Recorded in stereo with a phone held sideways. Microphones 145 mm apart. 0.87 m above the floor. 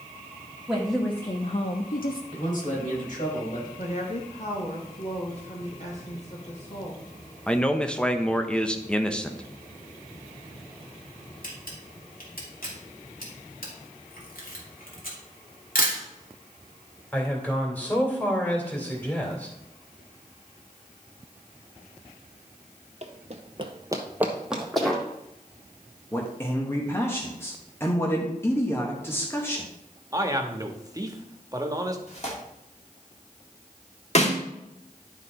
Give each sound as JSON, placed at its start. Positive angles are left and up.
{"t": 0.7, "sound": "a woman speaking", "side_deg": -5, "distance_m": 1.4}
{"t": 2.3, "sound": "a man speaking", "side_deg": 60, "distance_m": 5.0}
{"t": 3.8, "sound": "a woman speaking", "side_deg": 50, "distance_m": 1.4}
{"t": 7.5, "sound": "a man speaking", "side_deg": 5, "distance_m": 0.7}
{"t": 11.4, "sound": "a camera shutter", "side_deg": 70, "distance_m": 2.5}
{"t": 17.1, "sound": "a man speaking", "side_deg": 10, "distance_m": 2.5}
{"t": 23.0, "sound": "running footsteps", "side_deg": -50, "distance_m": 1.3}
{"t": 26.1, "sound": "a man speaking", "side_deg": 15, "distance_m": 1.2}
{"t": 30.1, "sound": "a man speaking", "side_deg": -25, "distance_m": 1.2}
{"t": 32.1, "sound": "tearing paper", "side_deg": 50, "distance_m": 2.5}
{"t": 34.1, "sound": "a snare drum", "side_deg": 45, "distance_m": 1.3}